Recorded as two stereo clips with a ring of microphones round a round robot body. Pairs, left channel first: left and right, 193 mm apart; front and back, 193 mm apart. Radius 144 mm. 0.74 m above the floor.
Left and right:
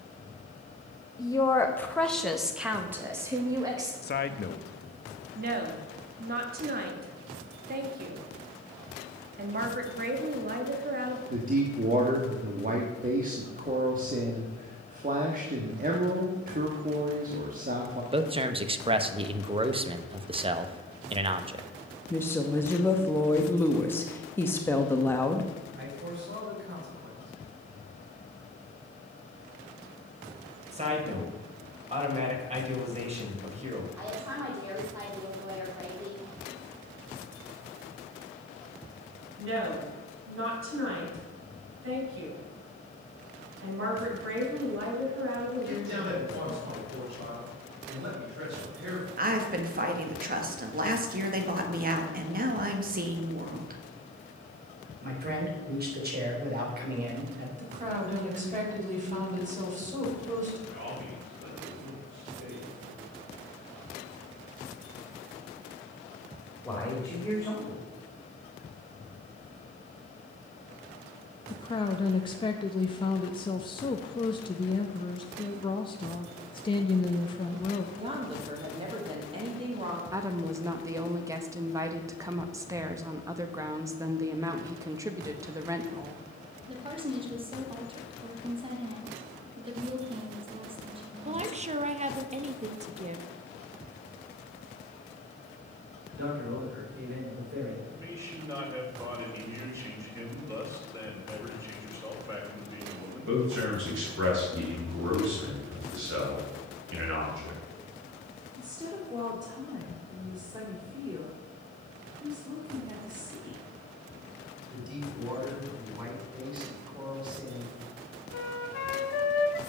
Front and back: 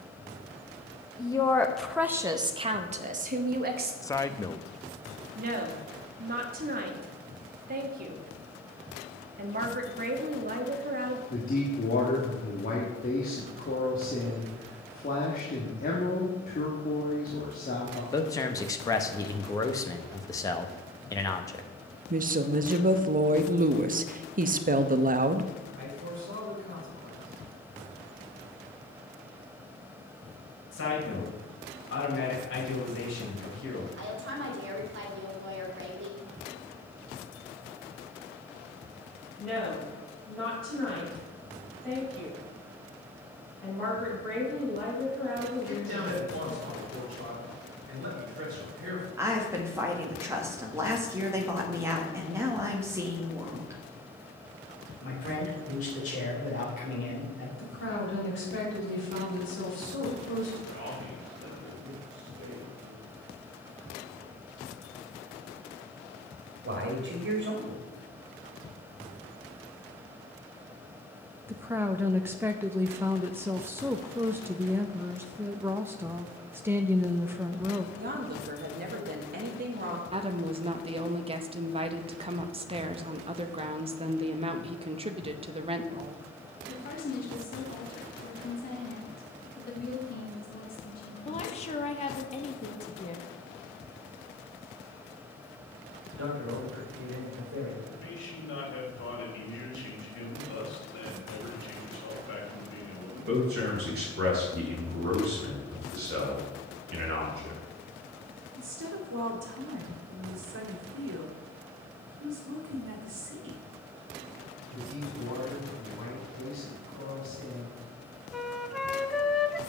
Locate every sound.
1.2 s a woman speaking: 40° left, 1.0 m; by 3.9 s 160° right, 1.4 m
4.0 s a man speaking: 70° left, 0.8 m
5.3 s a woman speaking: 135° right, 1.2 m
11.3 s a man speaking: 50° right, 1.4 m
18.1 s a man speaking: 60° right, 0.8 m
22.1 s a woman speaking: 165° left, 0.8 m
25.8 s a man speaking: 125° right, 3 m
30.7 s a man speaking: 35° right, 3.5 m
34.0 s a woman speaking: 170° right, 2.5 m
39.4 s a woman speaking: 85° right, 5.5 m
45.6 s a man speaking: 130° right, 3.5 m
49.2 s a woman speaking: 105° right, 1.4 m
55.0 s a man speaking: 55° right, 3.5 m
57.6 s a woman speaking: 40° right, 4 m
60.7 s a man speaking: 130° right, 3.5 m
66.7 s a man speaking: 175° left, 2 m
71.5 s a woman speaking: 115° left, 0.7 m
78.0 s a woman speaking: 150° right, 1.5 m
80.1 s a woman speaking: 150° right, 0.7 m
86.7 s a woman speaking: 35° right, 1.8 m
91.2 s a woman speaking: 45° right, 1.0 m
96.2 s a man speaking: 135° right, 3 m
97.9 s a man speaking: 15° right, 3 m
103.3 s a man speaking: 130° right, 3.5 m
108.5 s a woman speaking: 165° right, 2.5 m
114.7 s a man speaking: 25° right, 5.5 m
118.3 s a flute: 90° left, 1.0 m